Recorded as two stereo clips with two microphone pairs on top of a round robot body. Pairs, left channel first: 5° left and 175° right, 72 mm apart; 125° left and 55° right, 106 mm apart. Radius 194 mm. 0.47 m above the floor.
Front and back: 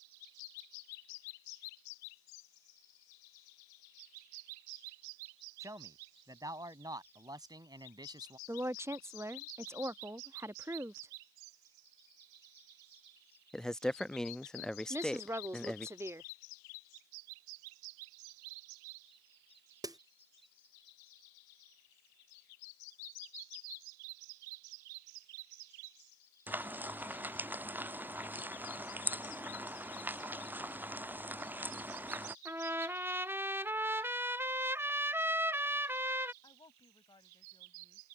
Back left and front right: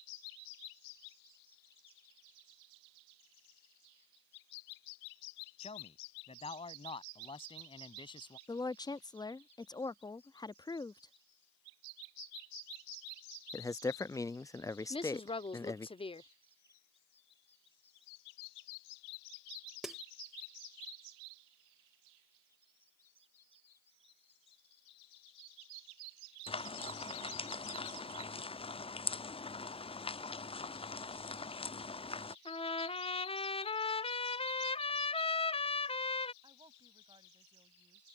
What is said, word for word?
Show me that thou art not a lusting and ambitious one. The Lord Chancellor, its oracle, had approved. It has different meanings in every state. Missus Ruggles looked every... severe. I won't be regarded as ill-used.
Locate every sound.
5.6 s a man speaking: 145° left; by 8.4 s 170° left
8.5 s a woman speaking: 160° left
13.5 s a man speaking: 90° left
14.9 s a woman speaking: 145° left
19.8 s a snare drum: 140° right
26.5 s frying: 130° left
32.5 s a trumpet: 135° left
36.4 s a woman speaking: 10° right